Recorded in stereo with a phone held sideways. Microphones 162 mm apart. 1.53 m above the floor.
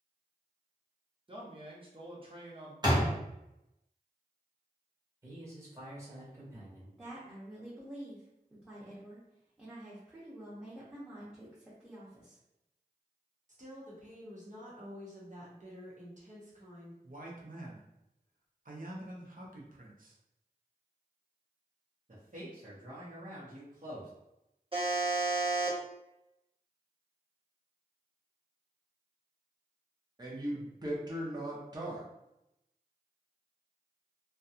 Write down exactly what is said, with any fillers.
Some Yang stole a train on. He is his fireside companion. That I really believe, replied Edward, and I have pretty well made up my mind to accept the office. Still, the pain was not always of that bitter, intense kind. White man, I am an unhappy prince. The fates are drawing around you close. And you'd better not talk.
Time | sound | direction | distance
1.3 | a man speaking | 30° right (ahead or behind) | 0.7 m
2.8 | a door slam | 25° right (ahead or behind) | 0.8 m
5.2 | a man speaking | 20° right (ahead or behind) | 1.3 m
7.0 | a woman speaking | 5° right (ahead or behind) | 0.6 m
13.5 | a woman speaking | 50° right (ahead or behind) | 0.9 m
17.0 | a man speaking | 60° right (ahead or behind) | 0.6 m
22.1 | a man speaking | 50° right (ahead or behind) | 0.8 m
24.7 | a buzzer | 35° right (ahead or behind) | 0.9 m
30.2 | a man speaking | 25° right (ahead or behind) | 0.5 m